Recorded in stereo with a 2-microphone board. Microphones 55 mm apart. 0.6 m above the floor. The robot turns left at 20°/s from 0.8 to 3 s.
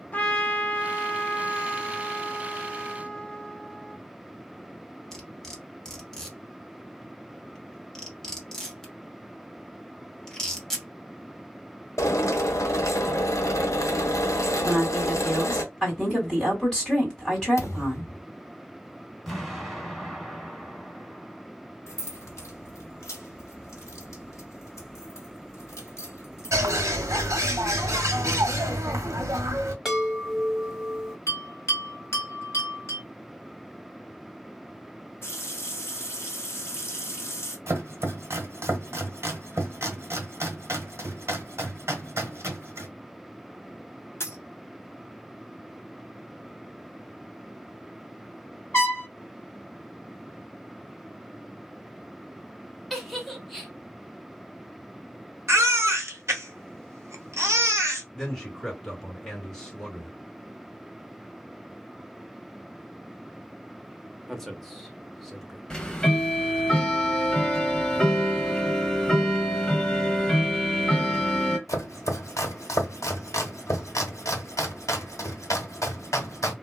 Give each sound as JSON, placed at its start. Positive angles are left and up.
{"t": 0.1, "sound": "a trumpet", "azimuth_deg": 70, "distance_m": 0.6}
{"t": 5.1, "sound": "cutlery clinking", "side_deg": 10, "distance_m": 0.8}
{"t": 12.0, "sound": "a drill", "side_deg": 70, "distance_m": 0.7}
{"t": 14.6, "sound": "a woman speaking", "side_deg": 10, "distance_m": 1.3}
{"t": 17.6, "sound": "a thud", "side_deg": 75, "distance_m": 0.8}
{"t": 19.3, "sound": "an explosion", "side_deg": 0, "distance_m": 1.5}
{"t": 21.9, "sound": "keys jangling", "side_deg": 65, "distance_m": 1.2}
{"t": 26.5, "sound": "a bird", "side_deg": -75, "distance_m": 0.7}
{"t": 29.9, "sound": "a chime", "side_deg": -10, "distance_m": 1.2}
{"t": 31.3, "sound": "a bell", "side_deg": 55, "distance_m": 1.5}
{"t": 35.2, "sound": "a running tap", "side_deg": 50, "distance_m": 1.1}
{"t": 37.7, "sound": "chopping", "side_deg": -55, "distance_m": 0.9}
{"t": 44.2, "sound": "a dropped coin", "side_deg": 55, "distance_m": 0.8}
{"t": 48.7, "sound": "a trumpet", "side_deg": 45, "distance_m": 1.5}
{"t": 52.9, "sound": "a giggle", "side_deg": 0, "distance_m": 0.7}
{"t": 55.5, "sound": "a baby crying", "side_deg": -60, "distance_m": 0.8}
{"t": 58.1, "sound": "a man speaking", "side_deg": 5, "distance_m": 1.8}
{"t": 64.3, "sound": "a man speaking", "side_deg": 5, "distance_m": 0.7}
{"t": 65.7, "sound": "ticking", "side_deg": 15, "distance_m": 0.5}
{"t": 71.7, "sound": "chopping", "side_deg": 80, "distance_m": 0.7}